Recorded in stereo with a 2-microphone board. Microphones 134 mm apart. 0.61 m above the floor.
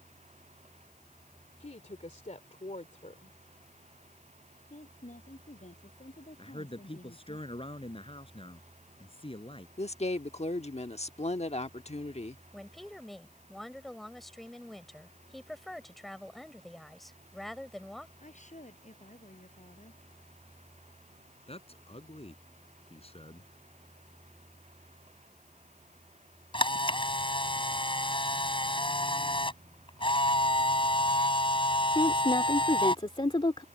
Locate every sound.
1.6 s a woman speaking: 65° left (ahead or behind)
4.7 s a woman speaking: 65° left (ahead or behind)
6.4 s a man speaking: 40° left (ahead or behind)
9.8 s a woman speaking: 55° left (ahead or behind)
12.5 s a woman speaking: centre (ahead or behind)
18.2 s a woman speaking: 60° left (ahead or behind)
21.5 s a man speaking: 45° left (ahead or behind)
26.5 s a camera shutter: 40° left (ahead or behind)
31.9 s a woman speaking: 40° left (ahead or behind)